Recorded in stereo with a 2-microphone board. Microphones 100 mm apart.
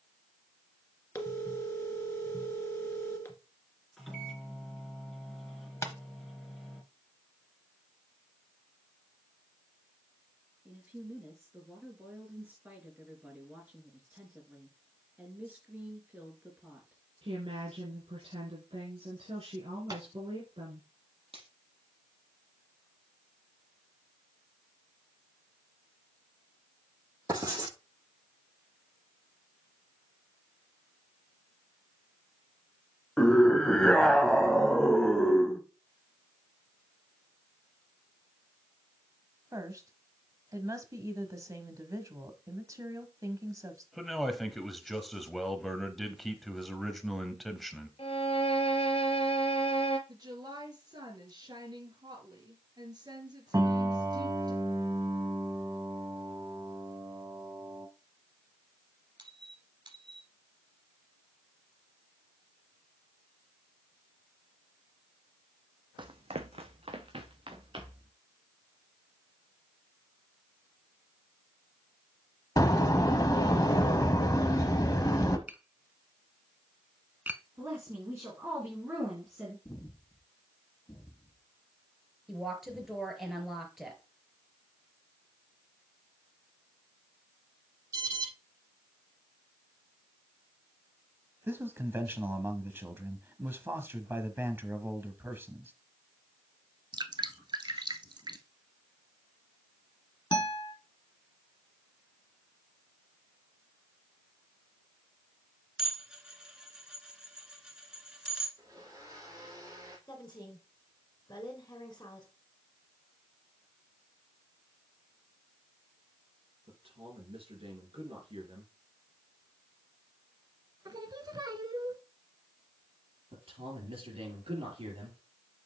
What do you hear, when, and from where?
1.1 s a phone ringing: 25° left (ahead or behind), 1.8 m
4.0 s a microwave: 5° left (ahead or behind), 3.5 m
5.8 s tapping: 30° left (ahead or behind), 1.3 m
10.7 s a woman speaking: 15° right (ahead or behind), 4 m
17.2 s a woman speaking: 70° right (ahead or behind), 2.5 m
19.9 s tapping: 40° right (ahead or behind), 2.5 m
21.3 s a finger snap: 80° right, 5 m
27.3 s writing: 35° right (ahead or behind), 5 m
33.2 s a scream: 5° left (ahead or behind), 1.2 m
39.5 s a woman speaking: 35° right (ahead or behind), 1.2 m
44.0 s a man speaking: centre (ahead or behind), 1.1 m
48.0 s a violin: 80° left, 1.3 m
50.1 s a woman speaking: 45° right (ahead or behind), 4.5 m
53.5 s a piano: 40° right (ahead or behind), 1.2 m
59.2 s a squeak: 55° right (ahead or behind), 2 m
66.0 s running footsteps: 55° right (ahead or behind), 0.8 m; by 68.1 s 60° right (ahead or behind), 3 m
72.6 s a door slam: 40° left (ahead or behind), 0.8 m
75.5 s tapping: 20° right (ahead or behind), 0.5 m
77.6 s a woman speaking: 25° right (ahead or behind), 3 m
79.7 s breathing: 40° left (ahead or behind), 4 m
82.3 s a woman speaking: centre (ahead or behind), 4 m
87.9 s an alarm: 35° right (ahead or behind), 5 m
91.5 s a man speaking: 25° right (ahead or behind), 1.1 m
96.9 s dripping: 50° right (ahead or behind), 0.9 m
100.3 s a guitar: 55° left (ahead or behind), 1.6 m
105.8 s dishes clattering: 10° right (ahead or behind), 1.8 m
108.6 s a blender: 35° right (ahead or behind), 5.5 m
110.1 s a woman speaking: 35° left (ahead or behind), 2 m
116.7 s a man speaking: 70° right (ahead or behind), 3.5 m
120.8 s singing: 50° right (ahead or behind), 0.8 m
123.3 s a man speaking: 75° right (ahead or behind), 5.5 m